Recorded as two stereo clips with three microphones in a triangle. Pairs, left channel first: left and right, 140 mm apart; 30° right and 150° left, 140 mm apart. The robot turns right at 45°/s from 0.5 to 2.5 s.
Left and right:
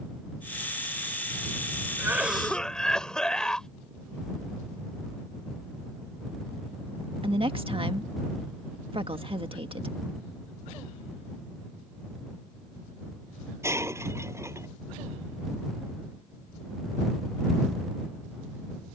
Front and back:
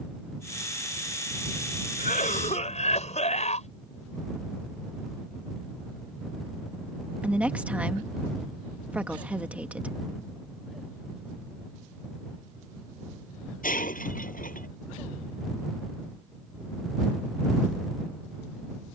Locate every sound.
2.0 s a cough: 20° right; by 3.7 s 5° left
7.2 s a woman speaking: 130° right
13.6 s breaking glass: 20° right